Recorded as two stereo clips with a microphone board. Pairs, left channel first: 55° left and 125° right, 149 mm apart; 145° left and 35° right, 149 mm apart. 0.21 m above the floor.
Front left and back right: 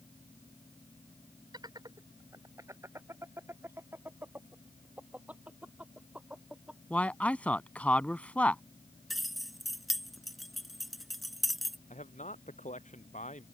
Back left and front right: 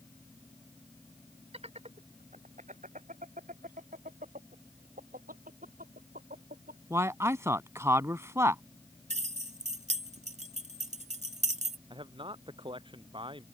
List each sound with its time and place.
1.5 s laughter: 70° right; by 6.8 s 40° right
6.9 s a man speaking: 5° right
9.1 s keys jangling: 35° right
11.9 s a man speaking: 20° left